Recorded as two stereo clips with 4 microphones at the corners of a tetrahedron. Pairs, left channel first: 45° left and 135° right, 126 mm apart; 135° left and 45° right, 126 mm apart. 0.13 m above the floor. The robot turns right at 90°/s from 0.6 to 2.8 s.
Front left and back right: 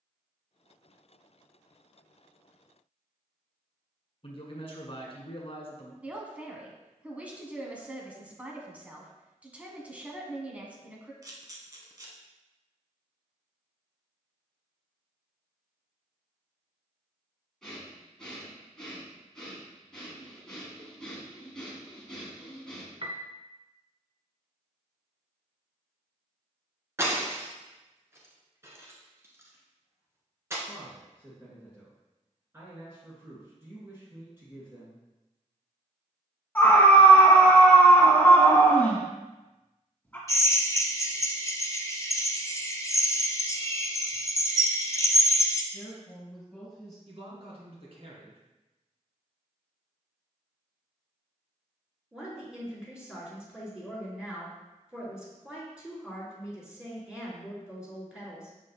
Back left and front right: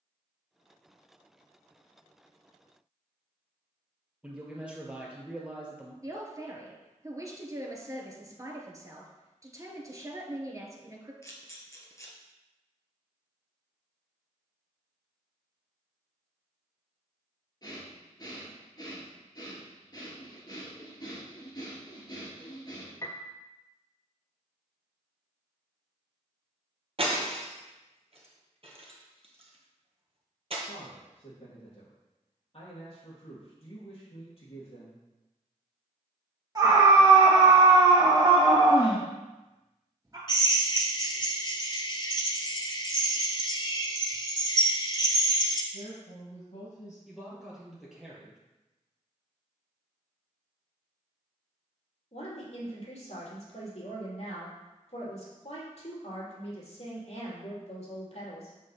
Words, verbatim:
When Gilgamesh revived, he realized that the The old fairy, who wished to do him a service in spite of himself, determined to shut up Mignonette in a crypt. Father, said Benedetto, I have asked for proof. Do you wish me to give them? Ah! Therefore, with both his... Ivan got into the carriage. One of the infantry sergeants plays the organ now, for it was quite too hard for me to sing and work those old pedals.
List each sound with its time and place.
4.2 s a man speaking: 35° left, 1.5 m
6.0 s a man speaking: 65° right, 1.2 m
11.2 s a camera shutter: 175° right, 1.3 m
17.6 s breathing: 125° left, 2.0 m
23.0 s a piano: 165° right, 0.6 m
27.0 s breaking glass: 70° right, 1.3 m
30.7 s a man speaking: 160° left, 2.5 m
36.5 s a scream: 20° right, 1.7 m
40.3 s a drill: 105° left, 0.9 m
45.7 s a woman speaking: 135° left, 3 m
47.1 s a man speaking: 130° right, 1.9 m
52.1 s a woman speaking: 145° left, 3 m